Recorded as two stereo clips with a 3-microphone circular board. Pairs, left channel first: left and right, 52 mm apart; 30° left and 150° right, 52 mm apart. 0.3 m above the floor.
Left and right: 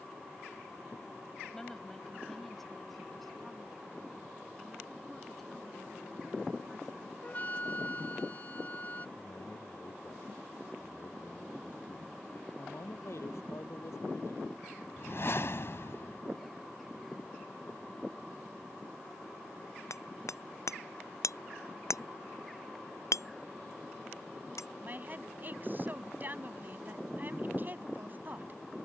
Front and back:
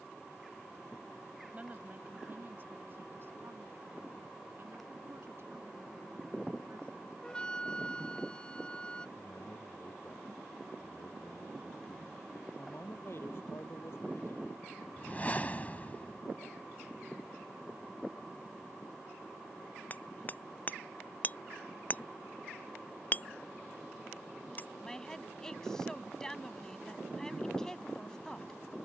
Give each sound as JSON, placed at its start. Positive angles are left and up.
{"t": 1.5, "sound": "a woman speaking", "azimuth_deg": 165}
{"t": 7.2, "sound": "a flute", "azimuth_deg": 85}
{"t": 9.2, "sound": "a man speaking", "azimuth_deg": 55}
{"t": 12.6, "sound": "a man speaking", "azimuth_deg": 65}
{"t": 15.0, "sound": "a whoosh", "azimuth_deg": 85}
{"t": 19.9, "sound": "hammering", "azimuth_deg": 85}
{"t": 24.8, "sound": "a woman speaking", "azimuth_deg": -45}